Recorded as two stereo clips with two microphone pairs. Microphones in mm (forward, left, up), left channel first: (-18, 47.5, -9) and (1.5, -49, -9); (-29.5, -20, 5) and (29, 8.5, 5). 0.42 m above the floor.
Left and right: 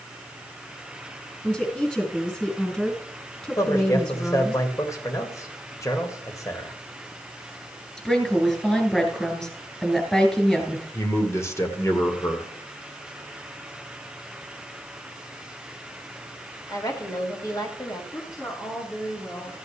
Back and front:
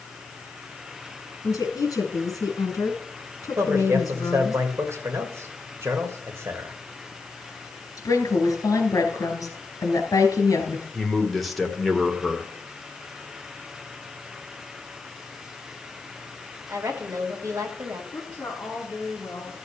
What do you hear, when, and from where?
1.4 s a woman speaking: straight behind, 4 m
3.6 s a man speaking: 55° left, 2 m
8.0 s a woman speaking: 175° right, 3 m
10.9 s a man speaking: 120° left, 1.5 m
16.7 s a woman speaking: 60° left, 2.5 m
18.1 s a woman speaking: 155° left, 5 m